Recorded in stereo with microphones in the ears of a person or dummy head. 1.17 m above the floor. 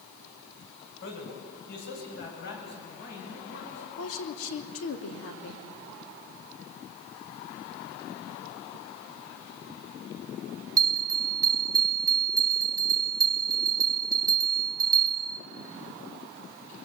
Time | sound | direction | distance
1.0 | a man speaking | 70° left (ahead or behind) | 7 m
4.0 | a woman speaking | 80° left | 2.5 m
10.8 | a bell | 25° right (ahead or behind) | 1.7 m